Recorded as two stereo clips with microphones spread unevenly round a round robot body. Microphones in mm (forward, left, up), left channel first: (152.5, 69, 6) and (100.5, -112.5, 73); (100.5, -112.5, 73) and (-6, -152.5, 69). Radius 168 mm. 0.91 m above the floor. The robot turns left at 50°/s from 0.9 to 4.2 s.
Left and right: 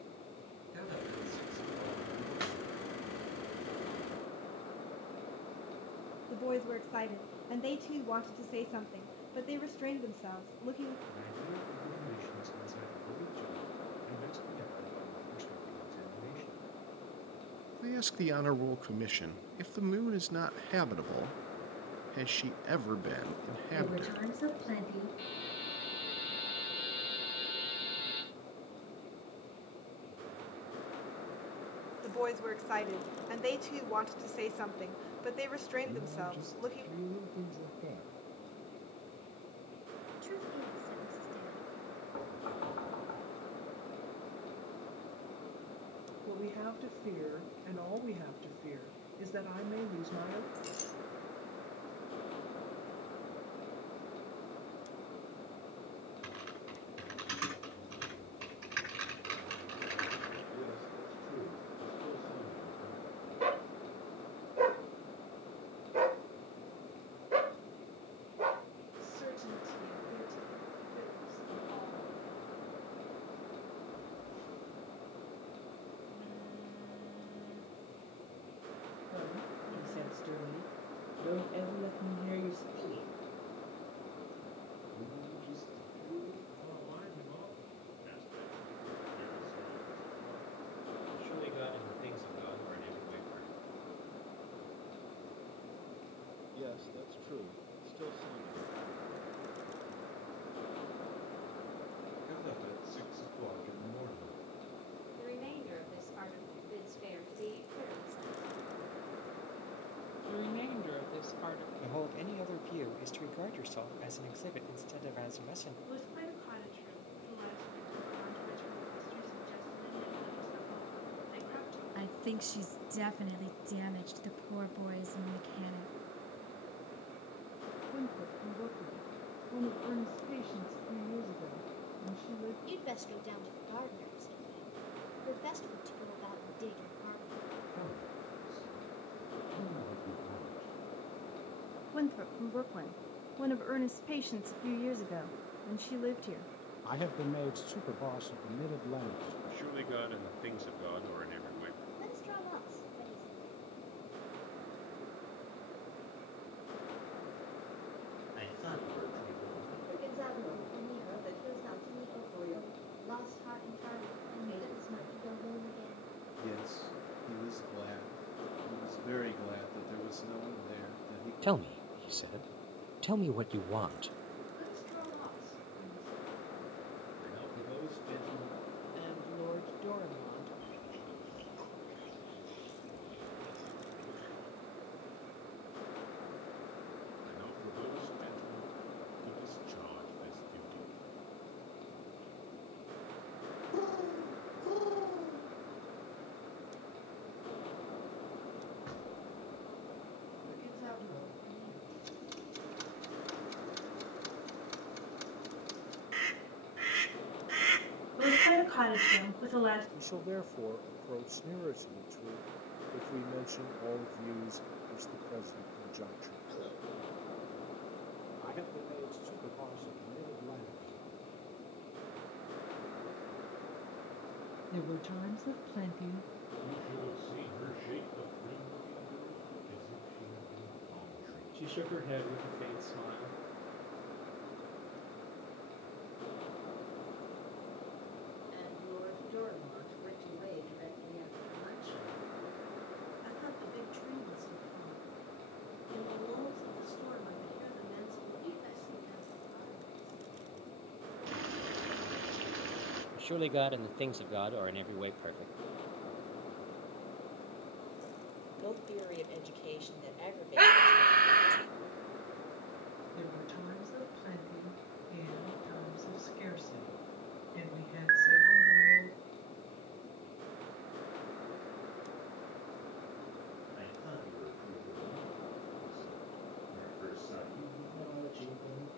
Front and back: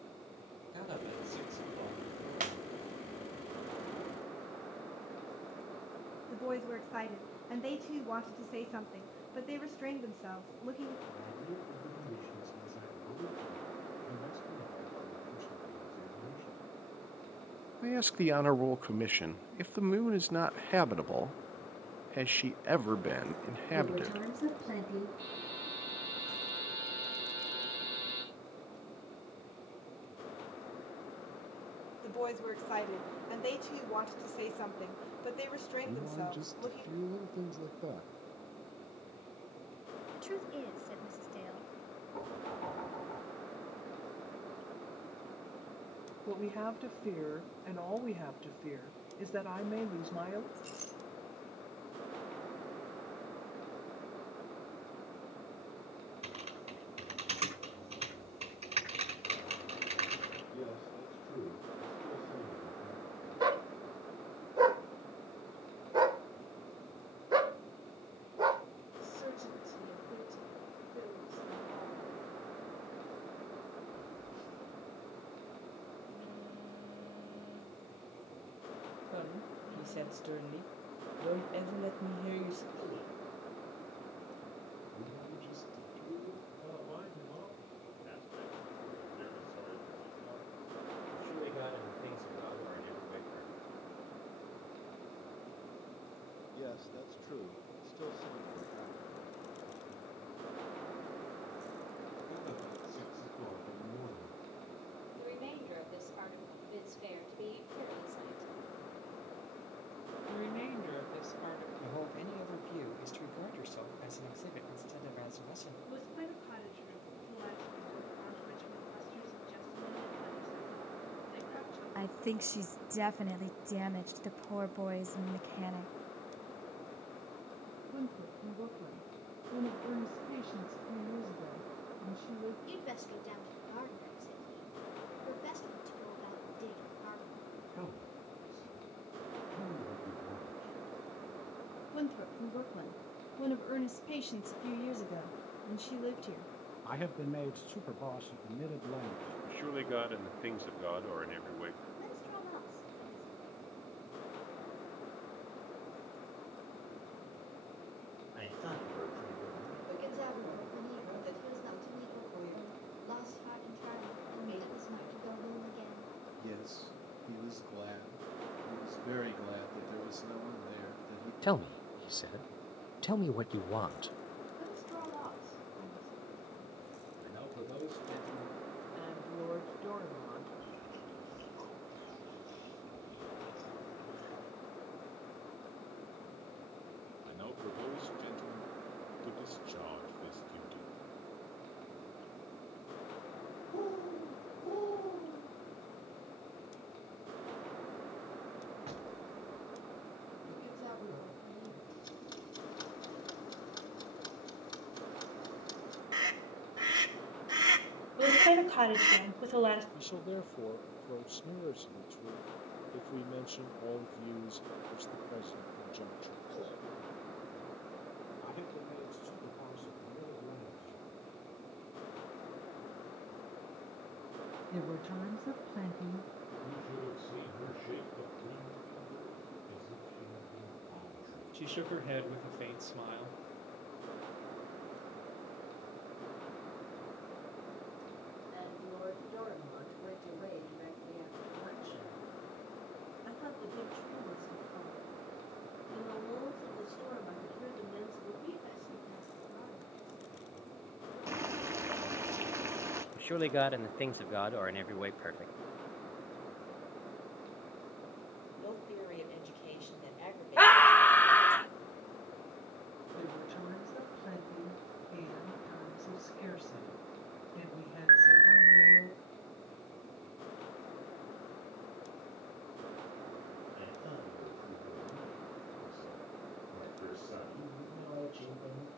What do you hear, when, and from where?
0.7 s a man speaking: 115° right, 8 m; by 2.6 s 160° left, 8 m
2.4 s breaking glass: 165° right, 1.4 m; by 2.6 s 175° right, 1.4 m
6.3 s a woman speaking: 115° left, 1.0 m
11.1 s a man speaking: 90° left, 2.5 m
17.8 s a man speaking: 85° right, 0.6 m
23.7 s a woman speaking: 115° left, 9.5 m
25.2 s a buzzer: 115° left, 9.5 m
32.0 s a woman speaking: 15° right, 2.5 m
35.9 s a man speaking: 155° right, 1.0 m
40.1 s a woman speaking: 75° right, 1.5 m
42.1 s knocking: 75° left, 7.5 m
46.3 s a woman speaking: 80° right, 2.5 m
50.5 s a clink: 110° left, 4 m
56.2 s typing on a keyboard: 135° right, 4.5 m
60.5 s a man speaking: 85° left, 9.5 m
63.4 s a dog barking: 115° right, 0.8 m
69.0 s a woman speaking: 130° left, 3.5 m
73.9 s a phone buzzing: 150° left, 6 m
79.1 s a woman speaking: 175° right, 1.9 m
82.7 s a man speaking: 130° left, 4.5 m
84.9 s a man speaking: 170° right, 4.5 m
86.6 s a man speaking: 105° left, 8 m
91.1 s a man speaking: 125° left, 4 m
96.5 s a man speaking: 30° right, 1.7 m
102.3 s a man speaking: 80° left, 3 m
105.2 s a woman speaking: 160° left, 4 m
110.3 s a woman speaking: 20° left, 1.9 m
111.8 s a man speaking: 25° left, 1.4 m
115.9 s a woman speaking: 75° left, 7 m
122.0 s a woman speaking: 95° right, 1.2 m
127.9 s a woman speaking: 155° left, 1.1 m
132.7 s a woman speaking: 20° left, 3.5 m
137.7 s a man speaking: 120° left, 1.9 m
141.9 s a woman speaking: 10° left, 1.2 m
146.8 s a man speaking: 95° left, 0.8 m
149.4 s a man speaking: 85° right, 1.6 m
152.0 s a woman speaking: 30° left, 3 m
158.3 s a man speaking: 110° left, 4 m
159.9 s a woman speaking: 170° left, 4 m
166.4 s a man speaking: 140° left, 1.5 m
171.4 s a man speaking: 30° right, 0.8 m
174.5 s a woman speaking: 120° left, 4.5 m
177.2 s a man speaking: 135° left, 4.5 m
178.9 s a woman speaking: 120° left, 1.0 m
180.6 s chewing: 120° left, 9 m
187.2 s a man speaking: 120° right, 1.8 m
193.7 s a bird: 60° left, 0.9 m
198.9 s knocking: 135° right, 2.5 m
200.5 s a woman speaking: 145° left, 4.5 m
201.9 s ticking: 30° right, 4 m
206.1 s a scream: 105° right, 1.7 m
208.2 s a woman speaking: 160° right, 4.5 m
209.9 s a man speaking: 20° right, 0.8 m
216.5 s a man speaking: 75° left, 8 m
218.4 s a man speaking: 5° right, 2.5 m
224.7 s a woman speaking: 120° left, 1.0 m
226.6 s a man speaking: 125° left, 5.5 m
231.5 s a man speaking: straight behind, 1.5 m
238.5 s a woman speaking: 115° left, 8.5 m
243.2 s a woman speaking: 90° left, 8.5 m
248.4 s a woman speaking: 85° left, 7 m
251.3 s boiling: 90° right, 1.5 m
253.2 s a man speaking: 35° right, 0.6 m
258.6 s a woman speaking: 20° left, 3.5 m
260.6 s a scream: 55° right, 0.8 m
263.1 s a woman speaking: 70° left, 8 m
268.1 s an alarm: 130° right, 0.8 m
273.7 s a man speaking: 155° left, 5.5 m